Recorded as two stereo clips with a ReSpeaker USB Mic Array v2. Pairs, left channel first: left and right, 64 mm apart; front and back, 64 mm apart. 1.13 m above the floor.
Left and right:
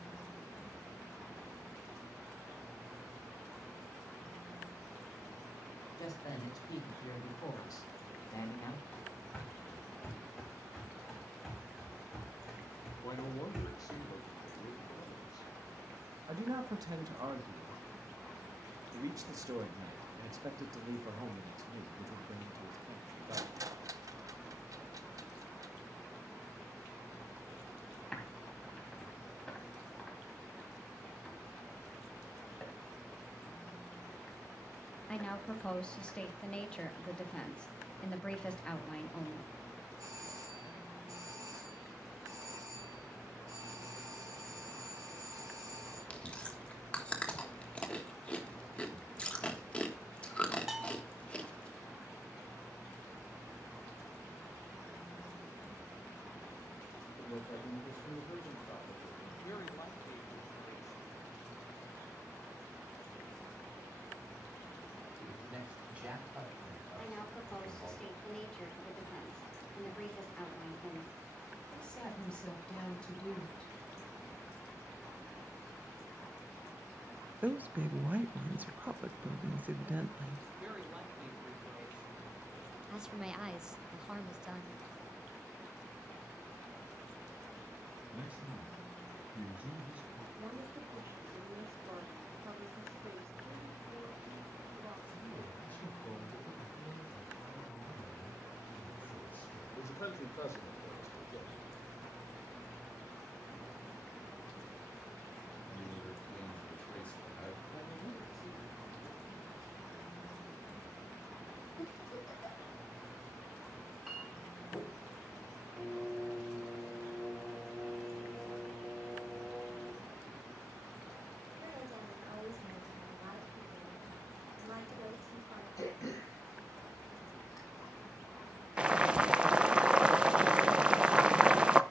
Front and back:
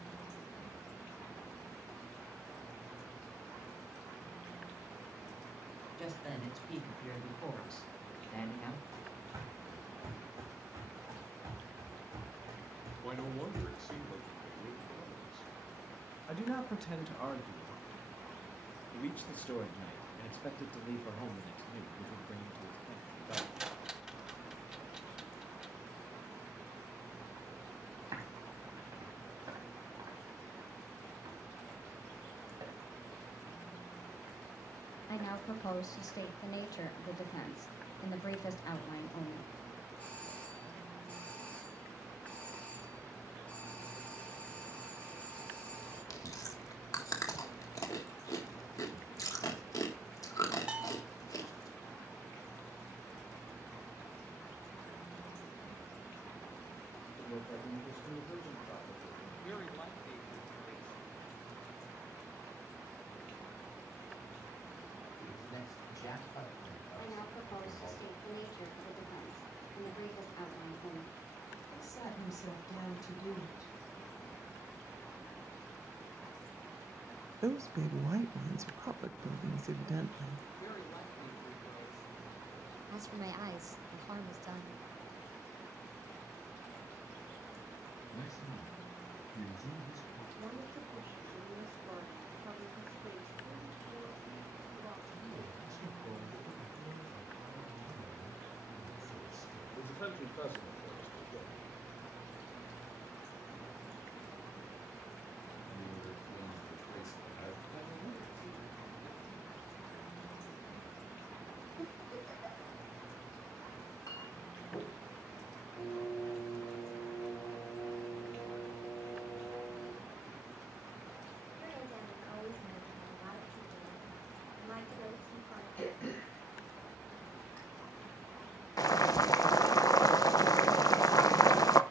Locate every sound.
6.0 s a man speaking: 95° left, 3.5 m; by 8.8 s 60° left, 2 m
8.9 s running footsteps: 165° left, 5 m; by 14.0 s 160° right, 4 m
13.0 s a man speaking: 80° left, 1.8 m
16.3 s a man speaking: 85° right, 1.4 m
18.9 s a man speaking: 65° right, 1.4 m
23.3 s a rattle: 100° right, 0.5 m
28.1 s typing on a keyboard: 165° left, 3 m
35.1 s a woman speaking: 15° left, 1.8 m
40.0 s a doorbell: 70° right, 4 m
46.1 s chewing: 20° left, 1.6 m
50.7 s a bell: 160° right, 0.5 m
57.2 s a man speaking: 50° left, 2.5 m
59.4 s a woman speaking: 70° left, 1.6 m
65.2 s a man speaking: 25° right, 6 m
67.0 s a woman speaking: 10° left, 3.5 m
71.7 s a woman speaking: 15° left, 4.5 m
77.4 s a woman speaking: 150° right, 0.8 m
80.6 s a woman speaking: 15° right, 2 m
82.9 s a woman speaking: 165° right, 0.7 m
88.1 s a man speaking: 20° right, 7 m
90.4 s a woman speaking: 130° right, 2.5 m
95.1 s a man speaking: 150° left, 3.5 m
99.8 s a man speaking: 50° left, 2 m
105.7 s a man speaking: 20° left, 2 m
107.7 s a man speaking: 65° left, 6.5 m
111.8 s a giggle: 80° left, 3 m
113.8 s a clink: straight ahead, 4.5 m
115.8 s singing: straight ahead, 5 m
121.5 s a woman speaking: 115° right, 5.5 m
125.8 s throat clearing: 60° left, 6 m
128.8 s boiling: 15° right, 0.5 m